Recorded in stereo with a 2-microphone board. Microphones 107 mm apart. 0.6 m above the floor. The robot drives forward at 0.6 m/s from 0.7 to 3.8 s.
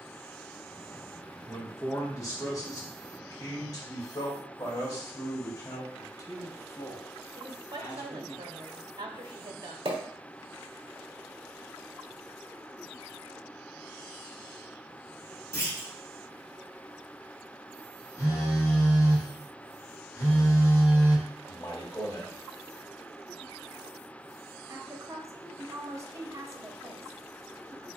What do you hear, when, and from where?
1.5 s a man speaking: 25° left (ahead or behind), 1.8 m; by 5.8 s 35° left (ahead or behind), 1.4 m
5.9 s a man speaking: 30° left (ahead or behind), 0.7 m
7.3 s a woman speaking: 45° right (ahead or behind), 1.1 m
9.8 s a pop: 55° right (ahead or behind), 1.0 m
15.5 s a clunk: 25° left (ahead or behind), 1.4 m
18.2 s a phone buzzing: 25° left (ahead or behind), 0.9 m
21.5 s a man speaking: 35° left (ahead or behind), 0.9 m
24.7 s a woman speaking: 30° right (ahead or behind), 0.7 m